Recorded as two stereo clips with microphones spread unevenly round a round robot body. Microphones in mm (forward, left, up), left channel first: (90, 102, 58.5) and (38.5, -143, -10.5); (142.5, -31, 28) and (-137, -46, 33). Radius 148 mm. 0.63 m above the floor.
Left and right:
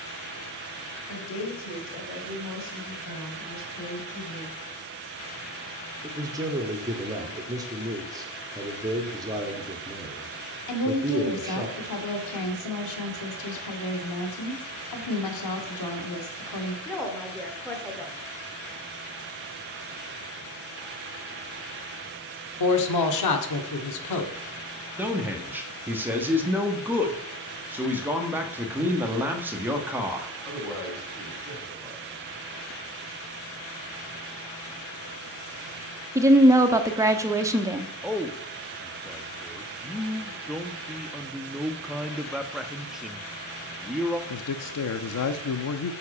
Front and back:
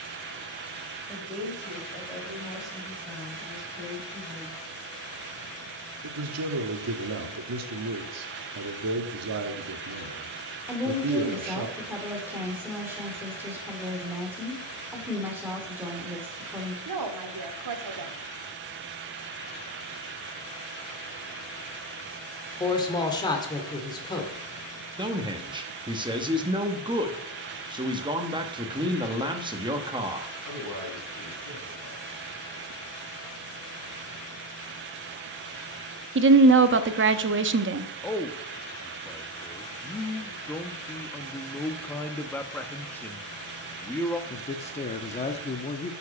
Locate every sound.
1.1 s a woman speaking: 90° left, 2.5 m; by 4.6 s 95° left, 4 m
6.0 s a man speaking: 165° right, 1.4 m
10.7 s a woman speaking: 100° left, 2.5 m
16.9 s a woman speaking: 175° left, 1.6 m
22.6 s a man speaking: 75° left, 1.7 m
25.0 s a man speaking: 125° right, 1.2 m
30.4 s a man speaking: straight ahead, 5.5 m
36.1 s a woman speaking: 155° right, 0.7 m
38.0 s a man speaking: 65° right, 0.9 m
44.3 s a man speaking: 65° left, 0.7 m